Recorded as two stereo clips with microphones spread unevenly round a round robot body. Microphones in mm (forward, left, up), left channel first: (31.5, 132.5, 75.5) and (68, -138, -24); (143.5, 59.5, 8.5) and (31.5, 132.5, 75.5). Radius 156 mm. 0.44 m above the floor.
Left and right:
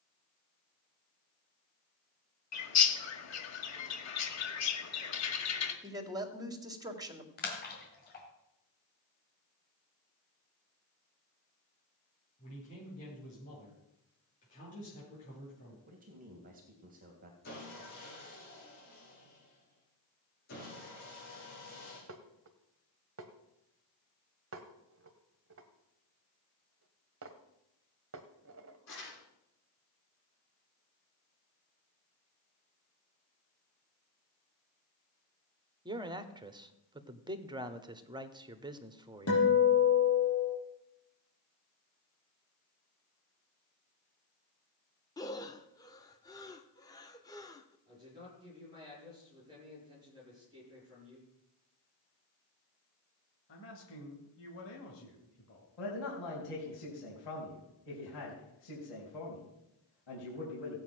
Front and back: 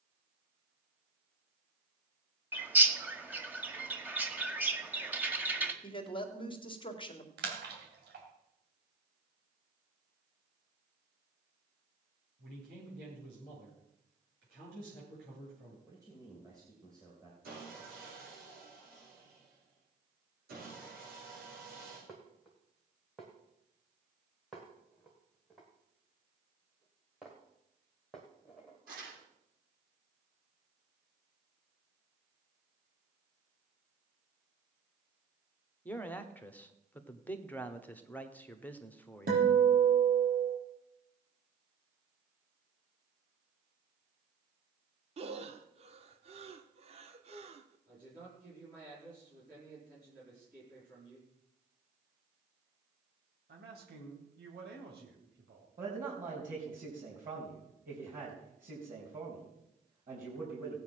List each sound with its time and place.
2.5 s a bird: 60° left, 1.7 m
5.8 s a woman speaking: 20° right, 2 m
7.4 s a splash: 165° left, 2.5 m
12.4 s a man speaking: 165° left, 8.5 m
15.9 s a man speaking: 130° right, 2.5 m
17.4 s sawing: 160° left, 8 m
22.1 s dishes clattering: 115° right, 1.3 m
28.9 s crumpling: 150° left, 8 m
35.9 s a man speaking: 50° right, 1.1 m
39.3 s a guitar: 140° left, 5 m
45.2 s breathing: 160° right, 0.9 m
47.9 s a man speaking: 155° right, 9.5 m
53.5 s a man speaking: 150° left, 2.5 m
55.8 s a man speaking: 115° left, 3.5 m